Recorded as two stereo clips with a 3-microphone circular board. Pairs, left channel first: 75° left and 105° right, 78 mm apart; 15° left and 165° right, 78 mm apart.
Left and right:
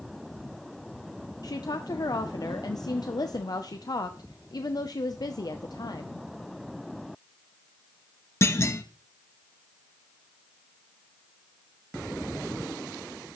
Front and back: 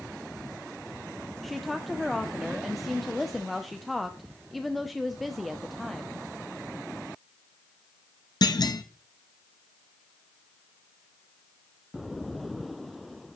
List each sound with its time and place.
1.4 s a woman speaking: 105° left, 0.5 m
8.4 s a clunk: 25° left, 0.7 m